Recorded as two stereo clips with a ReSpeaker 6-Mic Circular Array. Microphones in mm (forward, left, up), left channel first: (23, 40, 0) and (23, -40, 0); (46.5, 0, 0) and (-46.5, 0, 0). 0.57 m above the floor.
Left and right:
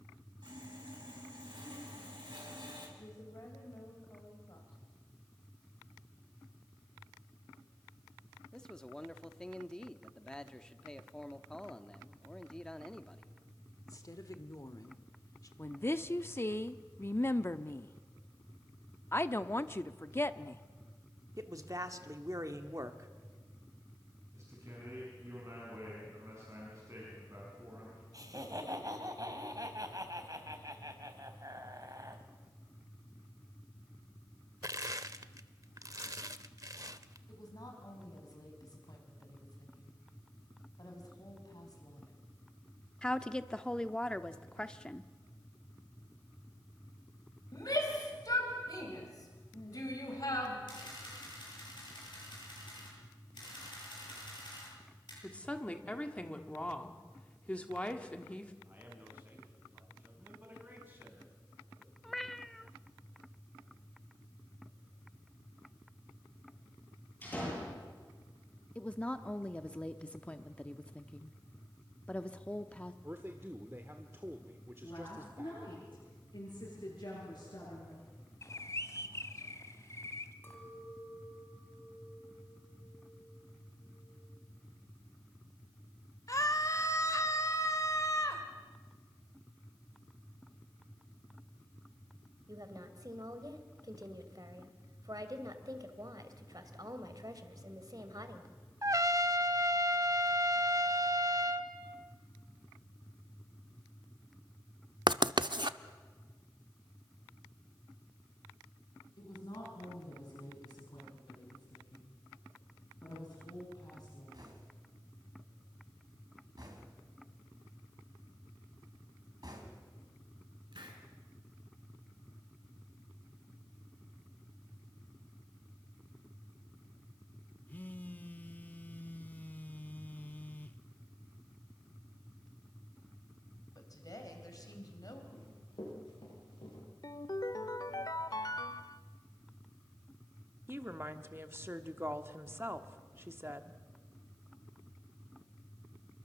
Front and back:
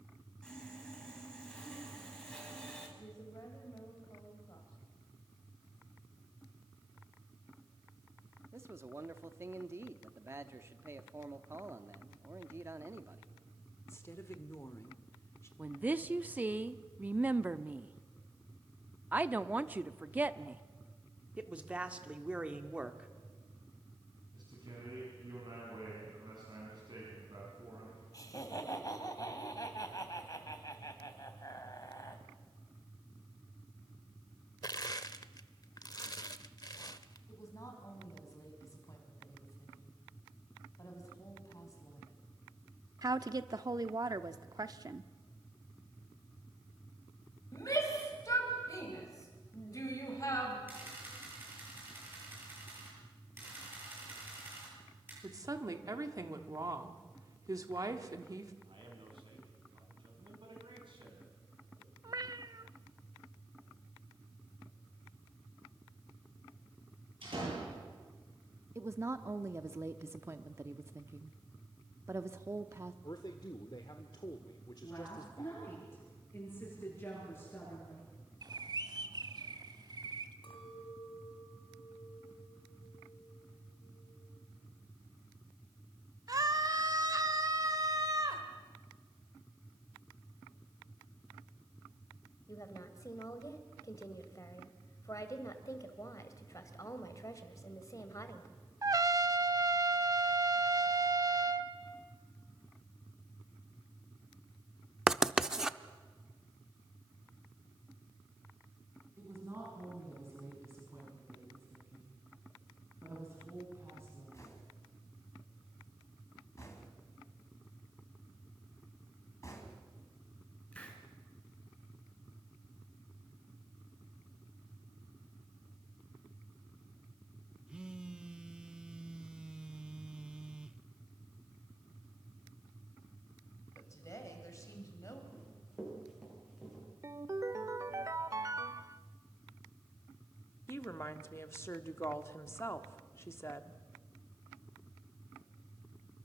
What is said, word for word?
It is a rather melancholy thought. This was a wonderful thing indeed, that the Badger should pay a formal call on them, or indeed on anybody. Instead of ignoring... When this you see, remember me. I don't want you to forget me. It was vastly wearying work. Mister Kennedy, you're on my way, unless I'm mistaken, about four It was not only of his late disappointment that he was thinking, but of his whole past life. How to get the holy water was the question. Mister Penis, do you have... But suddenly everything went wrong. His wife and he... I am no saint, nothing but a great sinner. It was not only of his late disappointment that he was thinking, but of his whole past... Or if they do, they haven't told me, which is Last just as... Last night, insisted Jumper stubbornly. You have not seen all yet, continued Faria, for I did not think it wise to trust all my treasures in the same hiding place. It was not only of his late disappointment that he was thinking, but of his whole past life. Today, there seemed no one. He reminds me of Sir Dugald himself, she said.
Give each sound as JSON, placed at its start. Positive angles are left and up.
{"t": 0.4, "sound": "sawing", "azimuth_deg": -80, "distance_m": 5.0}
{"t": 3.0, "sound": "a woman speaking", "azimuth_deg": 50, "distance_m": 3.0}
{"t": 8.5, "sound": "a man speaking", "azimuth_deg": 160, "distance_m": 0.9}
{"t": 13.8, "sound": "a woman speaking", "azimuth_deg": 55, "distance_m": 1.6}
{"t": 15.6, "sound": "a woman speaking", "azimuth_deg": 120, "distance_m": 0.7}
{"t": 21.4, "sound": "a man speaking", "azimuth_deg": -110, "distance_m": 1.6}
{"t": 24.3, "sound": "a man speaking", "azimuth_deg": -140, "distance_m": 6.0}
{"t": 28.1, "sound": "laughter", "azimuth_deg": -50, "distance_m": 3.0}
{"t": 34.6, "sound": "crushing", "azimuth_deg": -45, "distance_m": 0.9}
{"t": 37.3, "sound": "a woman speaking", "azimuth_deg": 50, "distance_m": 5.0}
{"t": 43.0, "sound": "a woman speaking", "azimuth_deg": 165, "distance_m": 0.8}
{"t": 47.5, "sound": "a shout", "azimuth_deg": 50, "distance_m": 3.5}
{"t": 50.7, "sound": "a camera shutter", "azimuth_deg": 110, "distance_m": 9.5}
{"t": 55.2, "sound": "a woman speaking", "azimuth_deg": 160, "distance_m": 1.6}
{"t": 58.6, "sound": "a man speaking", "azimuth_deg": -155, "distance_m": 6.0}
{"t": 62.0, "sound": "a cat meowing", "azimuth_deg": 175, "distance_m": 0.6}
{"t": 67.2, "sound": "a door slam", "azimuth_deg": 160, "distance_m": 9.5}
{"t": 68.8, "sound": "a woman speaking", "azimuth_deg": 150, "distance_m": 0.8}
{"t": 73.0, "sound": "a man speaking", "azimuth_deg": -35, "distance_m": 1.3}
{"t": 74.8, "sound": "a woman speaking", "azimuth_deg": 65, "distance_m": 10.0}
{"t": 78.4, "sound": "a bird", "azimuth_deg": 140, "distance_m": 1.0}
{"t": 80.4, "sound": "a clink", "azimuth_deg": 30, "distance_m": 3.0}
{"t": 86.3, "sound": "a scream", "azimuth_deg": 135, "distance_m": 1.9}
{"t": 92.5, "sound": "a woman speaking", "azimuth_deg": -50, "distance_m": 2.5}
{"t": 98.8, "sound": "a trumpet", "azimuth_deg": -130, "distance_m": 0.8}
{"t": 105.1, "sound": "writing", "azimuth_deg": -95, "distance_m": 0.5}
{"t": 109.2, "sound": "a woman speaking", "azimuth_deg": 120, "distance_m": 6.0}
{"t": 114.3, "sound": "knocking", "azimuth_deg": -55, "distance_m": 3.0}
{"t": 120.7, "sound": "a hiss", "azimuth_deg": -75, "distance_m": 3.0}
{"t": 127.7, "sound": "a phone buzzing", "azimuth_deg": 115, "distance_m": 0.6}
{"t": 133.8, "sound": "a woman speaking", "azimuth_deg": 55, "distance_m": 4.0}
{"t": 135.3, "sound": "running footsteps", "azimuth_deg": 100, "distance_m": 10.0}
{"t": 137.0, "sound": "a ringtone", "azimuth_deg": 125, "distance_m": 0.7}
{"t": 140.7, "sound": "a woman speaking", "azimuth_deg": -45, "distance_m": 1.1}